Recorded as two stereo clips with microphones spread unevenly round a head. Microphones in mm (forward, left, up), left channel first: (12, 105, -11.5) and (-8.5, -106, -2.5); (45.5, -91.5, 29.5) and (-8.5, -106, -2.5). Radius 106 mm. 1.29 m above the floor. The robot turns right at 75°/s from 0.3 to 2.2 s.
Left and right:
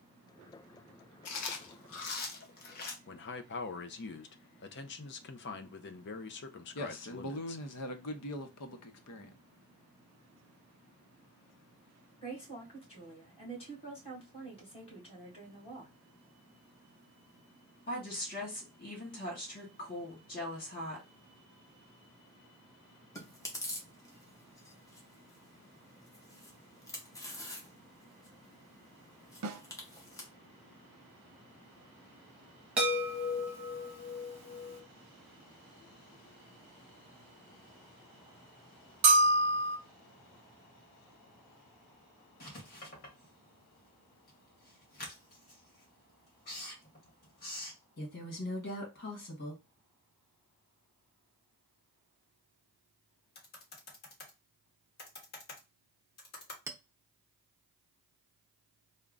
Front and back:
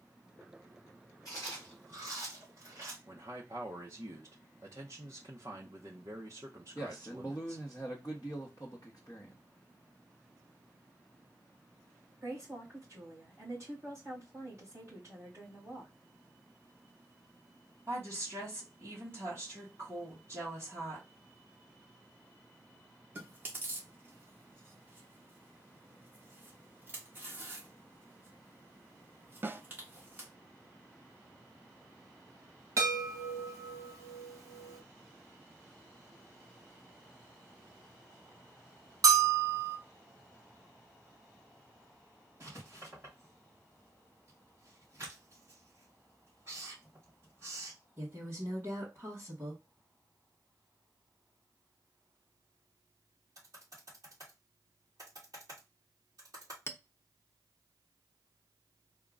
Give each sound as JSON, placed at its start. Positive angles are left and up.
{"t": 1.2, "sound": "chewing", "azimuth_deg": 65, "distance_m": 0.8}
{"t": 3.1, "sound": "a man speaking", "azimuth_deg": 125, "distance_m": 0.6}
{"t": 6.8, "sound": "a man speaking", "azimuth_deg": 85, "distance_m": 0.8}
{"t": 12.2, "sound": "a woman speaking", "azimuth_deg": 150, "distance_m": 2.5}
{"t": 17.9, "sound": "a woman speaking", "azimuth_deg": 135, "distance_m": 2.0}
{"t": 23.1, "sound": "chewing", "azimuth_deg": 160, "distance_m": 0.9}
{"t": 29.4, "sound": "a snare drum", "azimuth_deg": -110, "distance_m": 0.6}
{"t": 32.8, "sound": "a chime", "azimuth_deg": 180, "distance_m": 1.8}
{"t": 39.0, "sound": "a bell", "azimuth_deg": -135, "distance_m": 1.0}
{"t": 42.4, "sound": "writing", "azimuth_deg": 135, "distance_m": 1.9}
{"t": 48.0, "sound": "a woman speaking", "azimuth_deg": 130, "distance_m": 2.0}
{"t": 53.4, "sound": "typing on a keyboard", "azimuth_deg": 130, "distance_m": 1.4}
{"t": 56.7, "sound": "a clink", "azimuth_deg": -15, "distance_m": 0.6}